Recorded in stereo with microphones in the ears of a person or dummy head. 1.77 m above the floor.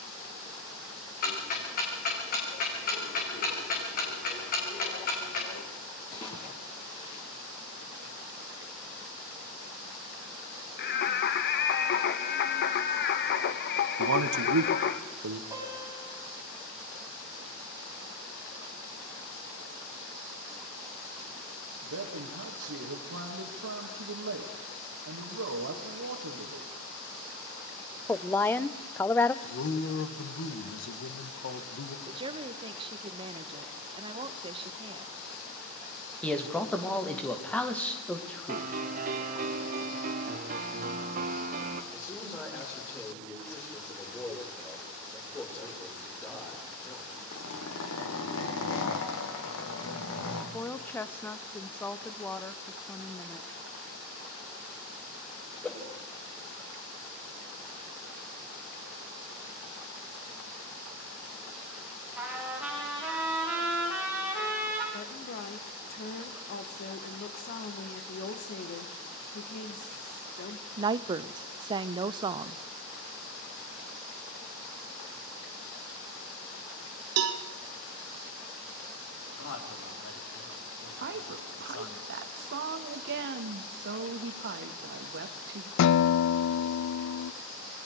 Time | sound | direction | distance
1.2 | ticking | 45° left (ahead or behind) | 5.5 m
6.1 | a splash | 35° left (ahead or behind) | 5.5 m
10.8 | singing | 60° left (ahead or behind) | 1.5 m
14.0 | a man speaking | 75° right (ahead or behind) | 1.5 m
15.5 | a piano | 25° right (ahead or behind) | 6 m
21.8 | a man speaking | 80° right | 2.5 m
28.1 | a woman speaking | 10° left (ahead or behind) | 0.8 m
29.4 | a man speaking | 80° left | 2.5 m
32.1 | a woman speaking | 30° right (ahead or behind) | 1.7 m
36.2 | a man speaking | 5° left (ahead or behind) | 2.5 m
38.5 | a piano | 45° right (ahead or behind) | 1.6 m
41.9 | a man speaking | 15° left (ahead or behind) | 6.5 m
47.3 | a zipper | 70° left (ahead or behind) | 4 m
50.5 | a woman speaking | 5° left (ahead or behind) | 1.0 m
55.6 | a whoosh | 15° left (ahead or behind) | 9 m
62.2 | a trumpet | 10° right (ahead or behind) | 5 m
64.9 | a woman speaking | 45° left (ahead or behind) | 1.9 m
70.8 | a woman speaking | 30° right (ahead or behind) | 0.6 m
77.2 | a cowbell | 80° right | 1.2 m
79.4 | a man speaking | 85° left | 4.5 m
81.0 | a woman speaking | 60° right (ahead or behind) | 2.0 m
85.8 | a guitar | 65° left (ahead or behind) | 0.6 m